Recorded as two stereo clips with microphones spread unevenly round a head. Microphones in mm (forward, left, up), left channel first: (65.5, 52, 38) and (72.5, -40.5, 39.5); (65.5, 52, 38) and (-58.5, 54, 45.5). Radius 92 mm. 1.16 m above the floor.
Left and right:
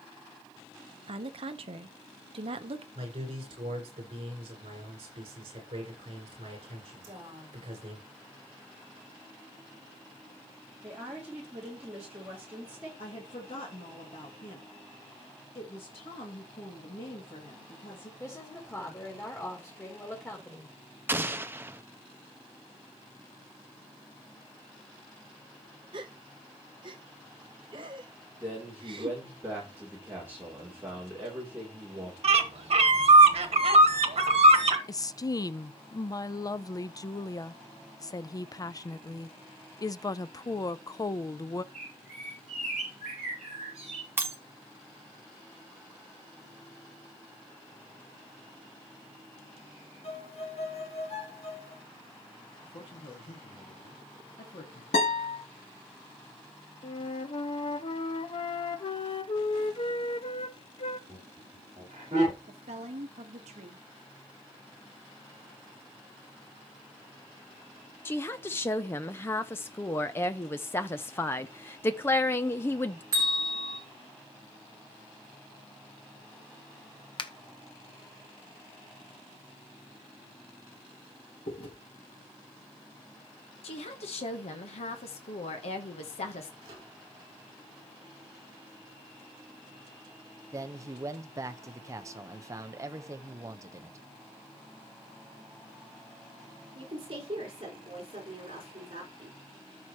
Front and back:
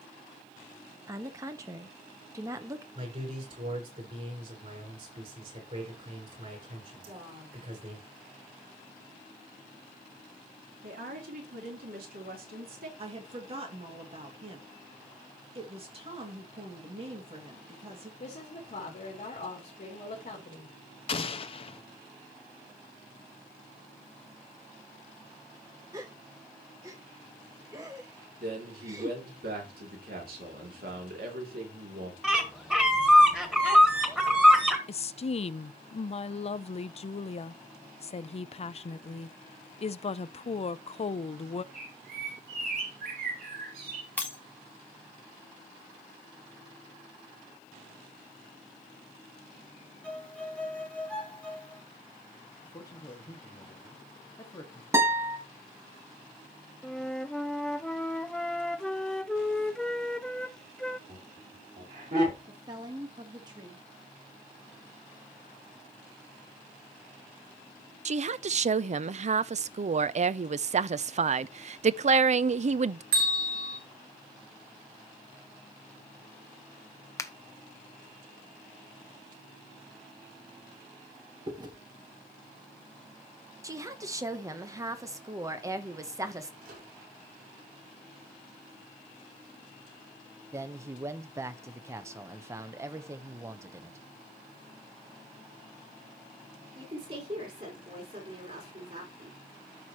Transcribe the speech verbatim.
On the contrary, do not look... My duties towards the beings of my own species have greater claims to my attention, wow. because they... They are to be put into Mister Weston's state. I had forgotten all about him. It was Tom who coined the name for him, because... Missus Micawber and our offspring will accompany him. Then he went back to the castle and found everything he wanted. Esteem, my lovely Julia, said he passionately, is but a poor, cold work. She had to show him half a score ere he was satisfied, declaring he would... She had to show him half a score ere he was satisfied. Then he went back to the castle and found everything he wanted in it. You can stay here, said the voice of the illustrious applicant.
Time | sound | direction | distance
1.1 | a woman speaking | 110° right | 0.9 m
3.0 | a man speaking | 130° right | 5.5 m
7.0 | a woman speaking | 155° right | 4 m
10.8 | a woman speaking | 165° right | 3.5 m
13.0 | a woman speaking | 135° left | 2.5 m
18.2 | a woman speaking | 30° left | 2.5 m
21.1 | an explosion | 20° right | 0.8 m
25.9 | a gasp | 115° right | 0.5 m
28.4 | a man speaking | 160° right | 3 m
32.2 | a bird | 95° right | 1.5 m
34.9 | a woman speaking | 40° left | 0.6 m
41.7 | a bird | 170° right | 5 m
44.2 | breaking glass | 80° right | 0.7 m
50.0 | a violin | 80° left | 1.8 m
52.6 | a man speaking | 65° left | 1.8 m
54.9 | a guitar | 115° left | 2.5 m
56.8 | a flute | 85° left | 0.6 m
61.1 | laughter | 145° right | 5 m
62.5 | a woman speaking | 115° right | 1.2 m
68.0 | a woman speaking | 160° left | 0.5 m
73.1 | a bell | 155° right | 3 m
77.2 | a finger snap | 65° left | 1.1 m
81.5 | chewing | 125° left | 1.8 m
83.6 | a woman speaking | 115° left | 1.0 m
86.6 | a microwave | 150° right | 6.5 m
90.5 | a man speaking | 120° right | 0.7 m
96.8 | a woman speaking | 130° right | 5 m